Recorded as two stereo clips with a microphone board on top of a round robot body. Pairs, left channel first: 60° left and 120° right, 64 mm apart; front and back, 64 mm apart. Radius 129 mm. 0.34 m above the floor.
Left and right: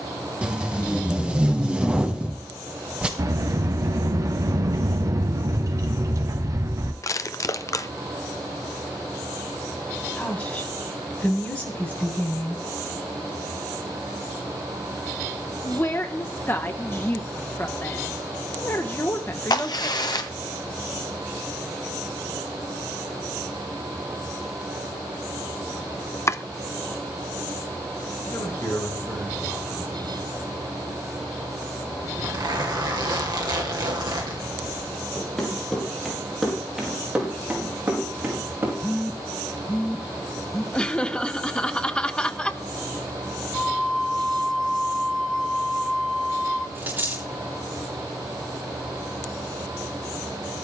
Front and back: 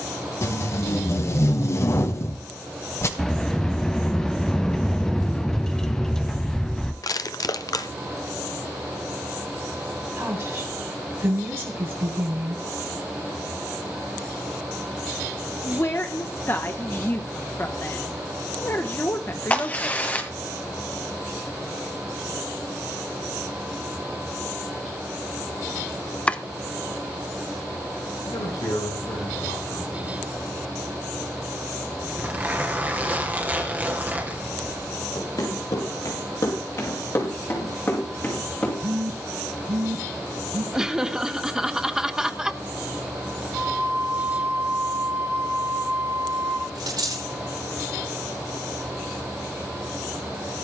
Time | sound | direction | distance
0.4 | tape being pulled | 45° right | 1.0 m
3.2 | a sliding door | 80° right | 0.8 m
7.0 | crushing | 25° left | 0.6 m
10.2 | a woman speaking | 130° left | 7.5 m
15.6 | a woman speaking | 30° left | 1.2 m
19.5 | a crack | 70° left | 1.1 m
26.3 | chopping | 65° left | 1.0 m
28.3 | a man speaking | 5° right | 8 m
32.0 | a zipper | 115° right | 2.5 m
35.1 | running footsteps | 20° right | 5.5 m
38.8 | a phone buzzing | 135° left | 1.2 m
40.7 | laughter | 115° left | 1.1 m
43.5 | a flute | 145° left | 2.5 m
46.8 | a dropped coin | straight behind | 7 m